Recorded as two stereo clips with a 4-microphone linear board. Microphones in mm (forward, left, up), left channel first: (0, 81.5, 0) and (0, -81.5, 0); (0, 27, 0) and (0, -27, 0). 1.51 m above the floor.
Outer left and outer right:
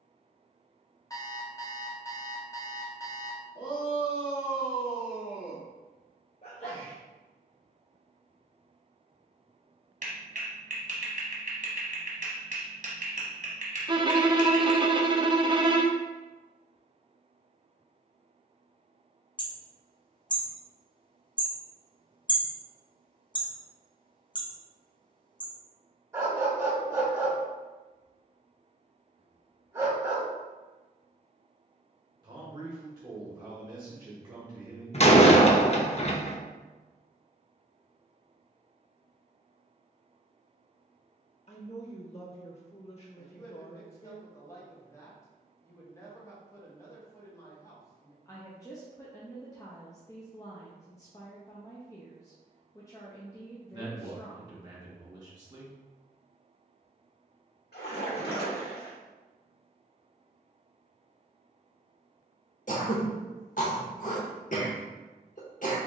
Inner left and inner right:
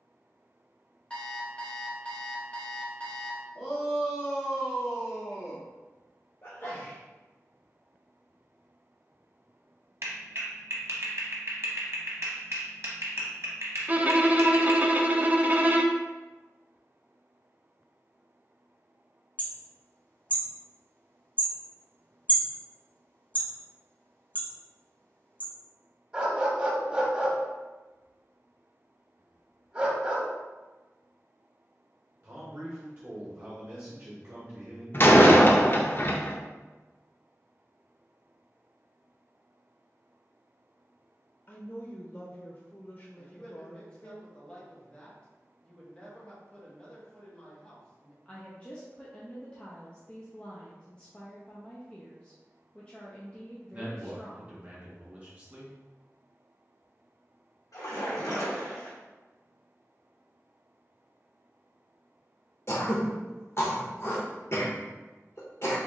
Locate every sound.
1.1 s an alarm clock: 20° left (ahead or behind), 0.7 m
3.5 s a shout: 10° right (ahead or behind), 1.0 m
6.4 s a sneeze: 40° left (ahead or behind), 1.0 m
10.0 s a clap: 50° right (ahead or behind), 0.9 m
13.9 s a violin: 30° right (ahead or behind), 0.5 m
19.4 s hammering: 25° left (ahead or behind), 0.6 m
26.1 s a dog barking: 15° right (ahead or behind), 1.0 m
32.2 s a man speaking: 25° right (ahead or behind), 1.0 m
34.9 s a door slam: 40° left (ahead or behind), 0.5 m
41.5 s a woman speaking: 40° left (ahead or behind), 0.6 m
43.2 s a man speaking: 20° left (ahead or behind), 1.2 m
48.2 s a woman speaking: 20° left (ahead or behind), 0.7 m
53.7 s a man speaking: 25° right (ahead or behind), 1.8 m
57.7 s a splash: 75° left (ahead or behind), 1.7 m
62.7 s throat clearing: 50° left (ahead or behind), 0.9 m